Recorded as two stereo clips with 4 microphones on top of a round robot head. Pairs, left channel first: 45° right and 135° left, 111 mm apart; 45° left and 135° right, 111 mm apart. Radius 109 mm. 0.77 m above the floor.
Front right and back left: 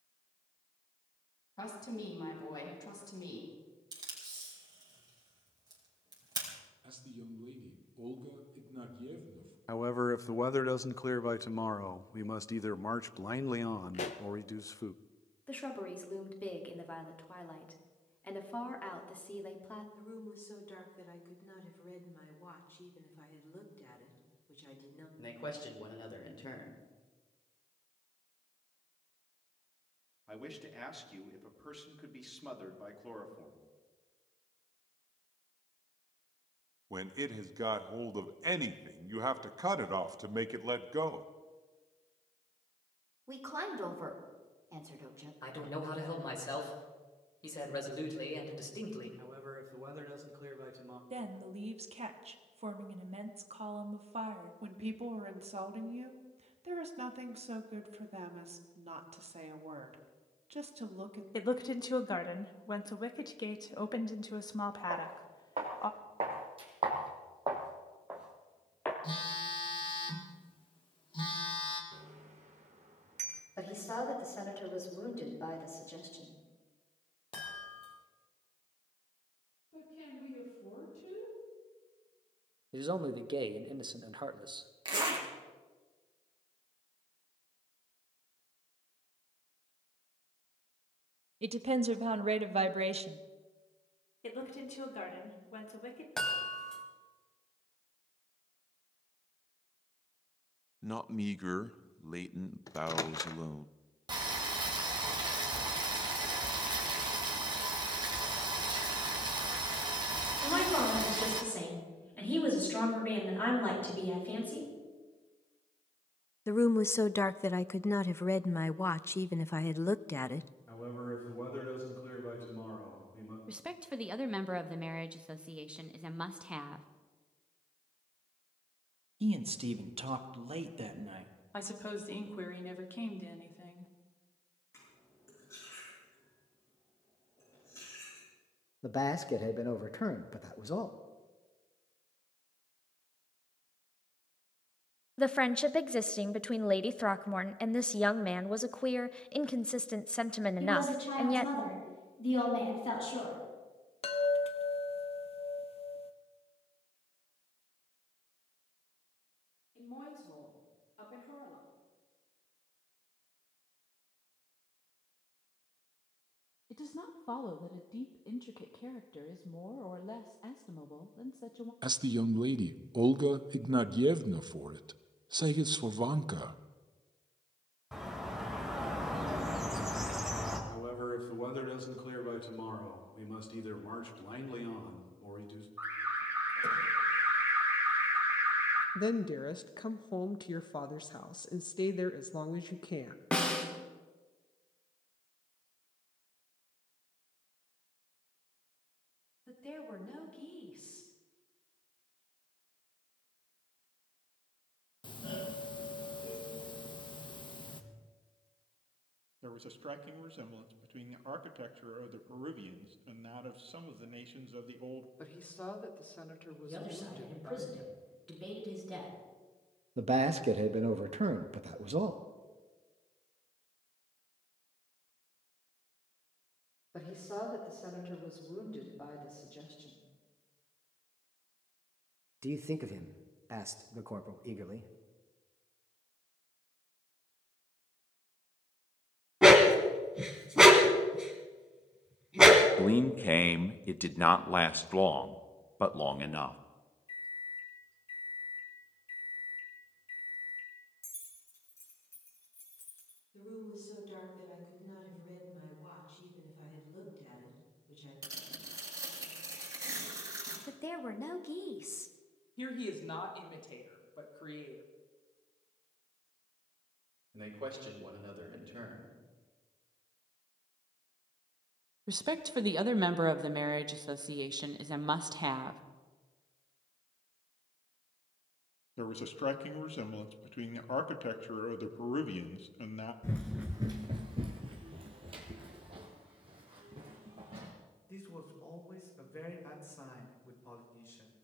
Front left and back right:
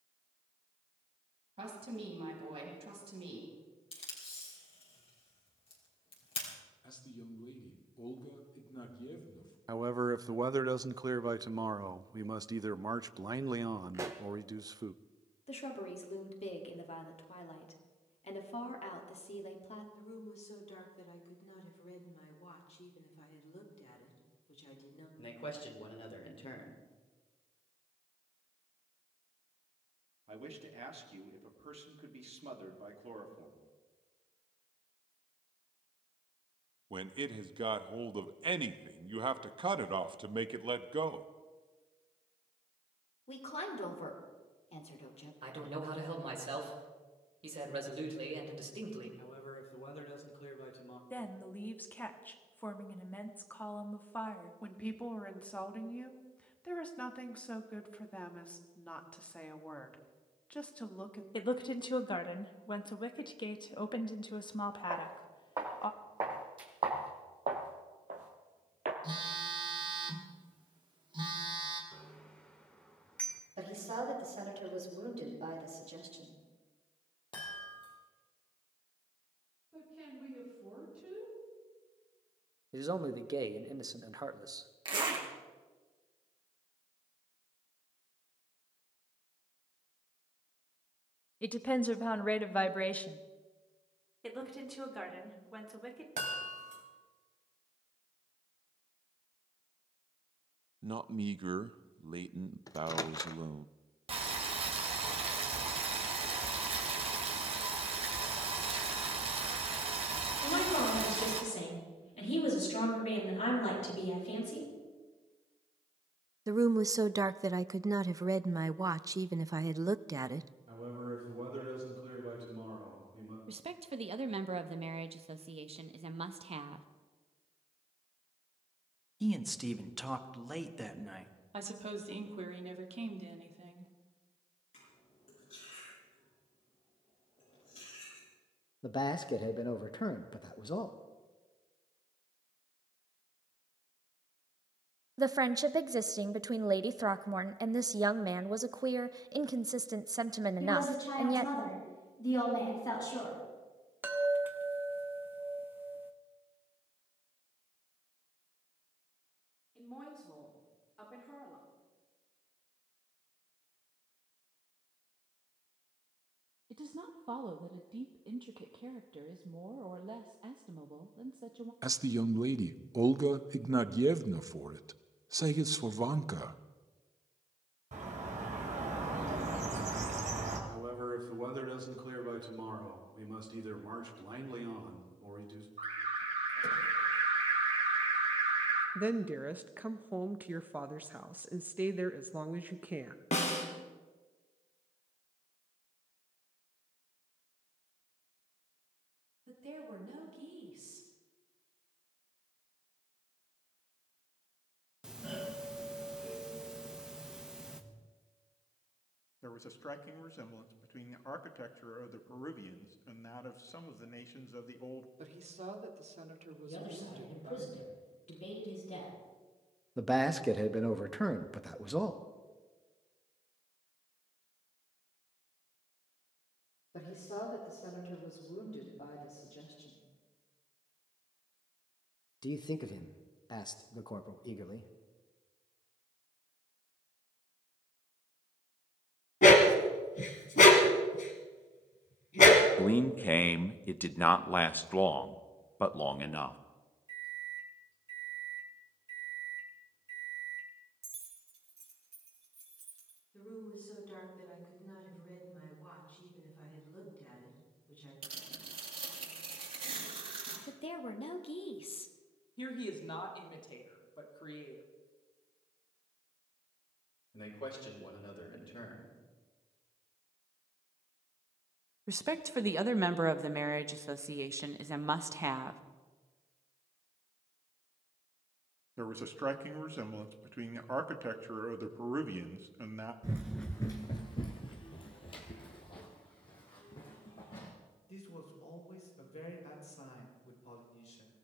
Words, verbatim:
Trust to me, my boy, trust to me. Ask the young lady, Olga Ignatyevna. However, if the weather doesn't clear by tomorrow, we must either march blindly on or reduce food. The shrubberies loomed big in the violet twilight, and afar out the sea lay plat. The room was so dark that I could not have read my watch even if I had looked at it, which I did not. And they questioned one another in turn. I wish to ask you if a person could be smothered by chloroform. When it has got hold of anything, you have to cut it off to make it let go. We climbed over, answered Okja. I don't know how to help myself, he said resolutely and distinctly. However, if the weather doesn't clear by tomorrow... Then the leaves catch, forming an immense column of fire. When people are insulting you, there is nothing so good for them as not to say a word. Just to look at... It looked into a garden, whence a wicket gate opened into a small paddock. Uh But he saw that the senator was wounded by the suggestion. But can we afford to? It is only the gay and innocent and heartless. It depends upon rate of vibration. It looked into a garden, whence a wicket... Not meager, latent bowels alone. My father was just the same, and he was a stronger man than I'm like to be, I fancy. The room was so dark that I could not have read my watch even if I had looked at it. However, if the weather doesn't clear by tomorrow, we must... Respect for the other member of the marriage association is a must-have. He and Stephen talked late that night. I suppose the inquiry never came to anything. The basket had been overturned, but that was all. The friendship existing between Lady Throckmorton and this young man was a queer, inconsistent sentiment he enough, was the child's and yet mother. The old man felt sure. In Moinslow, up in Harlem. It does not follow that a deep, intricate character is more or less estimable than such a one. Ask the young lady, Olga Ignatyevna, for it. Say it's for Vanka. However, if the weather doesn't clear by tomorrow, we must either march blindly on or reduce... Then, dearest, come home to your father's house and stay there as long as you can. But there were no geese. There was a striking resemblance between the architecture of the Peruvians and that of some of the nations of the old... But he saw that the senator was... The other side had imprisoned him, debated his death. The basket had been overturned, but that was all. But he saw that the senator was wounded by the suggestion. Do you think of him? Asked the corporal eagerly. Gleam came. It did not last long, but long enough. The room was so dark that I could not have read my watch even if I had looked at it, which I did. But there were no geese. Here he is not imitator, but creator. And they questioned one another in turn. Respect for the other member of the marriage association is a must-have. There was a striking resemblance between the architecture of the Peruvians and that... This was always a very bad sign with Polynesian.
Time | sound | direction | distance
1.6 | a woman speaking | 100° right | 5 m
3.9 | tape being pulled | 80° left | 3.5 m
6.8 | a man speaking | 95° left | 2 m
9.7 | a man speaking | 95° right | 0.6 m
13.9 | a pop | 70° right | 0.6 m
15.5 | a woman speaking | 30° left | 2.5 m
19.9 | a woman speaking | 25° left | 3.5 m
25.2 | a man speaking | 5° left | 3 m
30.3 | a man speaking | 135° right | 2.5 m
36.9 | a man speaking | 170° right | 0.8 m
43.3 | a woman speaking | 70° left | 2.5 m
45.4 | a man speaking | 100° right | 4 m
49.2 | a man speaking | 70° left | 2.5 m
51.1 | a woman speaking | 120° left | 1.6 m
54.6 | a woman speaking | 125° left | 1.6 m
61.3 | a woman speaking | 5° left | 1.3 m
64.9 | footsteps | 165° left | 4 m
69.0 | a phone buzzing | 90° right | 2.5 m
71.9 | a bicycle bell | 125° left | 2 m
73.6 | a woman speaking | 110° right | 6.5 m
77.3 | a chime | straight ahead | 4 m
79.7 | a woman speaking | 55° right | 9.5 m
82.7 | a man speaking | 175° left | 1.0 m
84.8 | a zipper | straight behind | 3 m
91.4 | a woman speaking | 120° left | 0.9 m
94.2 | a woman speaking | 45° right | 2.5 m
96.2 | a chime | 130° right | 3 m
100.8 | a man speaking | 135° right | 0.5 m
102.7 | a microwave | straight ahead | 0.6 m
104.1 | boiling | 170° right | 2 m
110.4 | a woman speaking | 30° left | 7.5 m
116.5 | a woman speaking | 100° right | 0.6 m
120.7 | a man speaking | 115° right | 5 m
123.5 | a woman speaking | 145° right | 0.9 m
129.2 | a man speaking | 135° left | 1.4 m
131.5 | a woman speaking | 115° right | 2.0 m
134.7 | cutlery clinking | 20° left | 7 m
138.8 | a man speaking | 5° left | 0.8 m
145.2 | a woman speaking | 120° right | 0.6 m
150.6 | a woman speaking | 10° right | 7 m
154.0 | a chime | 65° right | 1.2 m
159.8 | a woman speaking | 40° right | 3 m
166.7 | a woman speaking | 95° right | 1.0 m
171.8 | a man speaking | 175° left | 0.7 m
177.9 | a bird | 140° right | 2.5 m
180.7 | a man speaking | 85° right | 3 m
185.8 | an alarm | 155° right | 5 m
188.9 | a woman speaking | 65° right | 0.8 m
193.3 | a snare drum | 35° left | 2.5 m
199.5 | a woman speaking | 125° right | 5.5 m
205.0 | a doorbell | 55° right | 1.5 m
209.4 | a man speaking | 105° left | 1.3 m
215.2 | a woman speaking | 120° right | 2.0 m
216.7 | a man speaking | 45° left | 9.5 m
220.0 | a man speaking | 135° left | 0.7 m
226.9 | a woman speaking | 30° left | 2.5 m
232.4 | a man speaking | 75° left | 1.0 m
239.4 | a dog barking | 50° left | 1.8 m
242.8 | a man speaking | straight ahead | 0.8 m
247.1 | a microwave | 85° right | 2.5 m
251.0 | keys jangling | 110° right | 6 m
253.3 | a woman speaking | 30° right | 10 m
258.2 | tearing paper | 165° right | 7 m
260.7 | a woman speaking | 20° left | 1.7 m
262.6 | a woman speaking | straight ahead | 2 m
267.3 | a man speaking | 90° left | 4 m
272.1 | a woman speaking | 170° left | 1.0 m
279.0 | a man speaking | 70° right | 1.2 m
283.2 | running footsteps | 95° right | 0.7 m
288.1 | a man speaking | 25° left | 3.5 m